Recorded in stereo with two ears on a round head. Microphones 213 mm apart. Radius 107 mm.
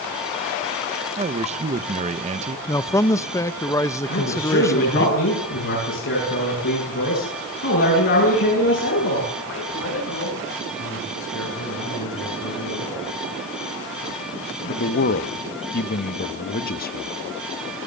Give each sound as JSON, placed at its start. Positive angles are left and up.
{"t": 1.2, "sound": "a man speaking", "side_deg": -25, "distance_m": 1.0}
{"t": 2.7, "sound": "a man speaking", "side_deg": 15, "distance_m": 0.7}
{"t": 4.1, "sound": "a man speaking", "side_deg": 55, "distance_m": 10.0}
{"t": 9.5, "sound": "a man speaking", "side_deg": 60, "distance_m": 9.5}
{"t": 14.7, "sound": "a man speaking", "side_deg": 40, "distance_m": 1.1}